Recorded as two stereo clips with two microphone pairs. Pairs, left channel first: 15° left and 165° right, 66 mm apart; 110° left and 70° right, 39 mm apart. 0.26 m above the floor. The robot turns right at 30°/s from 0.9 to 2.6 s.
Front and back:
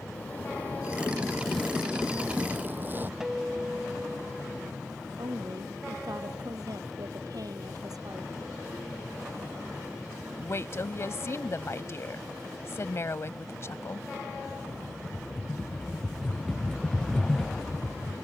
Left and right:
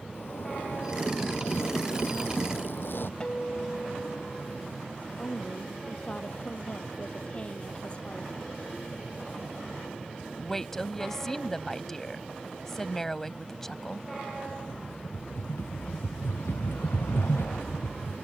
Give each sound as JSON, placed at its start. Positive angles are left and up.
{"t": 0.1, "sound": "a zipper", "azimuth_deg": 80}
{"t": 3.2, "sound": "a guitar", "azimuth_deg": 125}
{"t": 5.2, "sound": "a woman speaking", "azimuth_deg": 165}
{"t": 10.4, "sound": "a woman speaking", "azimuth_deg": 35}
{"t": 14.5, "sound": "a rattle", "azimuth_deg": 100}